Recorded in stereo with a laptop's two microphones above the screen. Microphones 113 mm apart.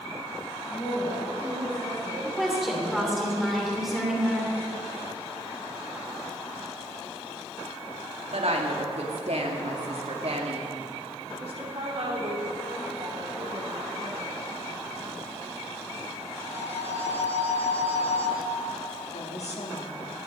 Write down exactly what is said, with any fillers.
A question crossed his mind concerning her. That I never could stand my sister Fanny. Mister Carlyle. That is so.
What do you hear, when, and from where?
0.7 s a woman speaking: 45° left (ahead or behind), 6 m
2.2 s a woman speaking: centre (ahead or behind), 3 m
8.3 s a woman speaking: 70° right (ahead or behind), 2.5 m
11.4 s a woman speaking: 60° right (ahead or behind), 3.5 m
16.4 s a phone ringing: 85° left, 5 m
19.1 s a woman speaking: 75° left (ahead or behind), 2 m